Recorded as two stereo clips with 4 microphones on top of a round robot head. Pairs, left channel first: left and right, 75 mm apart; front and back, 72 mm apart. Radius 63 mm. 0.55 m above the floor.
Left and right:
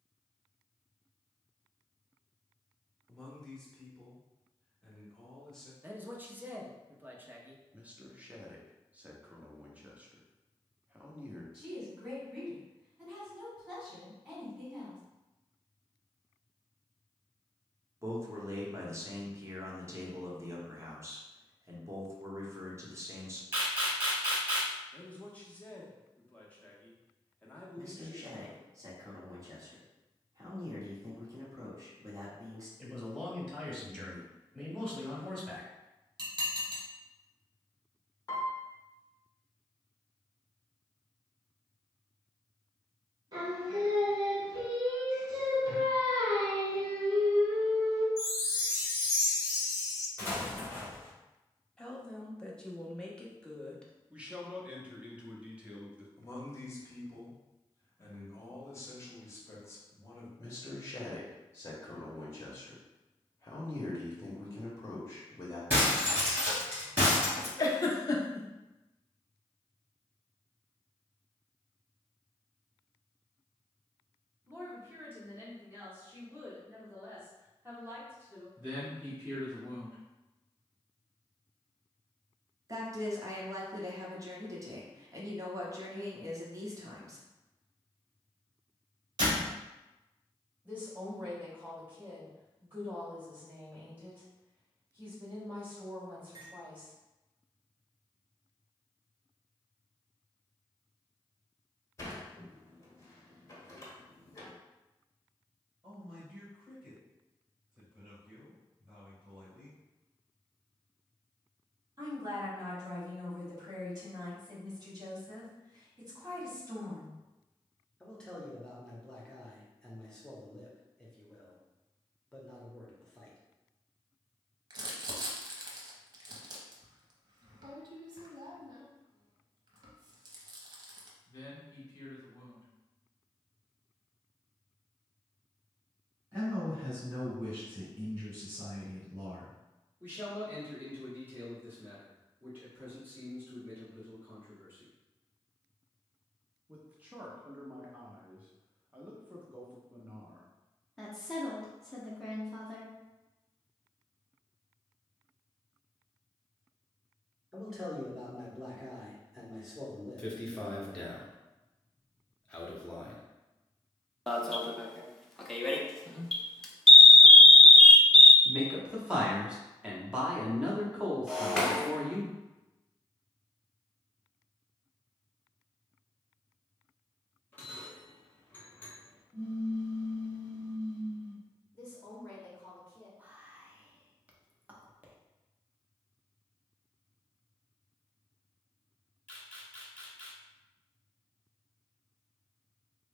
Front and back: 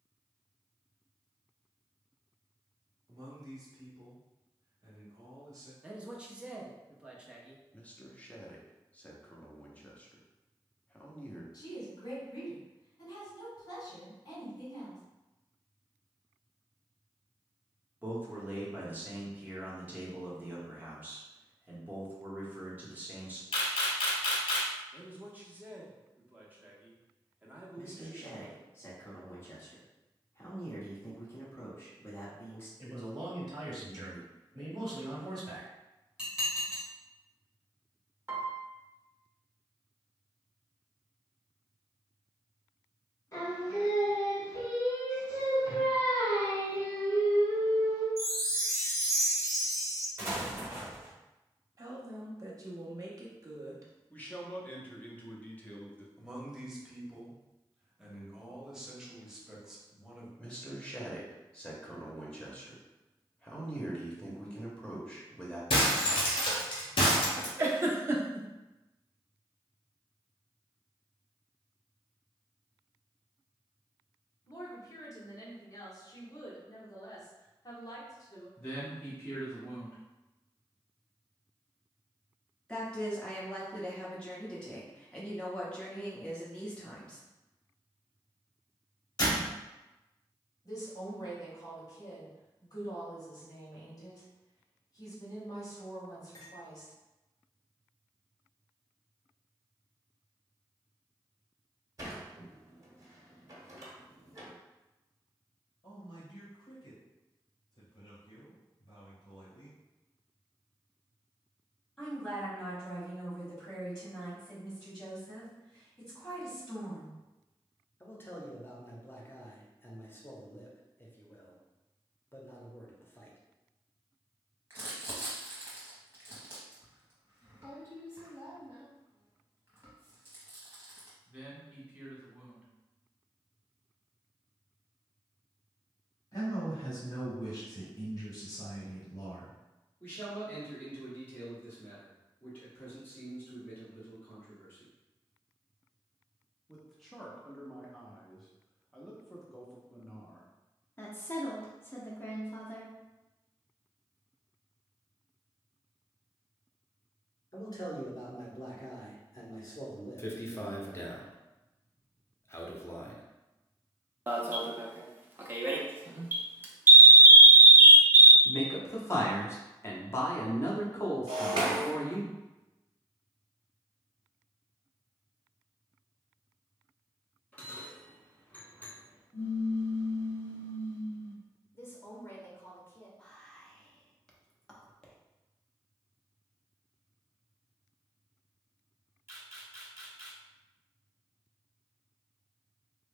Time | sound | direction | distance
3.1 | a man speaking | 175° left | 1.3 m
5.8 | a man speaking | 120° right | 0.6 m
7.7 | a man speaking | 45° right | 0.6 m
11.5 | a woman speaking | 15° right | 2.0 m
18.0 | a man speaking | 125° right | 0.9 m
23.5 | a camera shutter | 20° right | 0.5 m
24.9 | a man speaking | 140° left | 0.9 m
27.8 | a man speaking | 55° right | 1.0 m
32.8 | a man speaking | 175° right | 1.6 m
36.2 | dishes clattering | 105° right | 1.1 m
38.3 | a piano | 130° left | 1.0 m
43.3 | singing | 55° right | 1.2 m
48.2 | a chime | 140° left | 1.3 m
50.2 | an explosion | 140° left | 1.6 m
51.8 | a woman speaking | 165° left | 1.0 m
54.1 | a man speaking | 35° right | 0.7 m
56.2 | a man speaking | 105° left | 1.1 m
60.4 | a man speaking | 80° left | 0.9 m
65.7 | breaking glass | 15° right | 1.5 m
67.6 | a giggle | 130° left | 0.6 m
74.5 | a woman speaking | 30° right | 1.1 m
78.6 | a man speaking | 50° right | 1.2 m
82.7 | a woman speaking | 75° right | 0.9 m
89.2 | a door slam | 50° right | 1.7 m
90.6 | a woman speaking | 25° right | 1.8 m
96.3 | cutlery clinking | 45° right | 0.7 m
102.0 | a sliding door | 140° left | 1.1 m
105.8 | a man speaking | 10° right | 1.9 m
112.0 | a woman speaking | 75° right | 1.7 m
118.0 | a man speaking | 20° left | 0.9 m
124.7 | crumpling | 110° right | 0.6 m
131.3 | a man speaking | 115° left | 1.4 m
136.3 | a man speaking | 35° right | 1.9 m
140.0 | a man speaking | 50° right | 1.4 m
146.7 | a man speaking | 85° right | 0.6 m
151.0 | a woman speaking | 5° left | 0.6 m
157.5 | a man speaking | 10° right | 1.9 m
160.2 | a man speaking | 20° left | 0.7 m
164.3 | an alarm | 170° left | 0.6 m
168.4 | a man speaking | 20° right | 0.8 m
171.3 | breaking glass | straight behind | 1.3 m
177.5 | a bell | 45° left | 1.4 m
179.3 | a pop | 40° left | 1.0 m
181.7 | a woman speaking | 35° left | 0.7 m
183.2 | whispering | 65° right | 0.7 m
189.3 | a camera shutter | 155° left | 1.5 m